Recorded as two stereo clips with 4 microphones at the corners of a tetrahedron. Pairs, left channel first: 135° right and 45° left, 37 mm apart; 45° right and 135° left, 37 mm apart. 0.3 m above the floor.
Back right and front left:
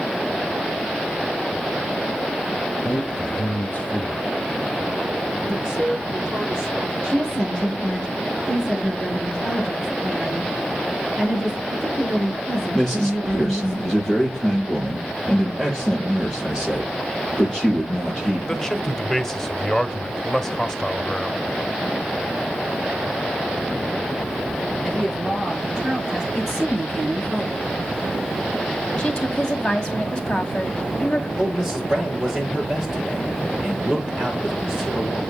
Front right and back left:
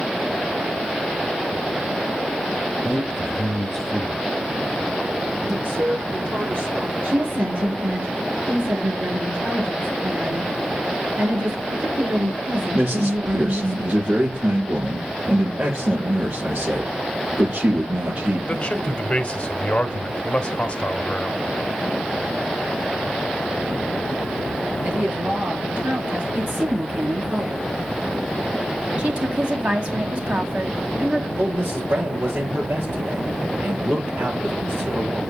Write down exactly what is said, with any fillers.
She is sentient and things are her intelligence already. And it is particularly pleasant. Missus Pearson is a very kind woman and an excellent nurse, I said, but she would not heed. That shifted the basis of the argument, less hostile ground. That he is law, internal test, it's signal cannon fire. She took his advice when it was proffered, and her old Missus Bragg was in her best today, and looked out with considerable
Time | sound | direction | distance
2.9 | a man speaking | 130° right | 1.4 m
5.6 | a woman speaking | 115° left | 6 m
7.0 | a woman speaking | 115° left | 5 m
12.7 | a man speaking | 125° left | 5.5 m
18.5 | a man speaking | 60° right | 1.1 m
24.8 | a woman speaking | 120° left | 6 m
26.4 | a woman speaking | 125° left | 5.5 m
29.0 | a woman speaking | 165° left | 2.5 m
31.4 | a man speaking | 125° left | 7.5 m